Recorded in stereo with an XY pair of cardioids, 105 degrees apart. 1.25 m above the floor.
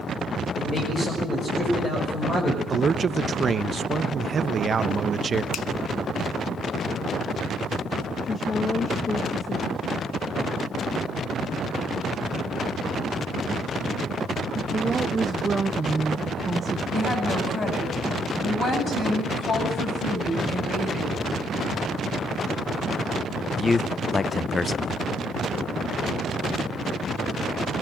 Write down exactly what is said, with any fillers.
It may be something that's drifted out from Magadan. The lurch of the train swung him heavily out among the chairs. The light was bright on the passage. He had no credit. He went in, called for food, and ate it. The youth liked him personally.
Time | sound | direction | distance
0.6 | a man speaking | 40° left | 6 m
2.7 | a man speaking | 40° right | 0.9 m
5.5 | a finger snap | 70° left | 0.8 m
8.2 | a woman speaking | 40° left | 1.4 m
14.6 | a woman speaking | 25° right | 0.8 m
16.9 | a woman speaking | 45° left | 8.5 m
23.6 | a man speaking | 35° left | 0.8 m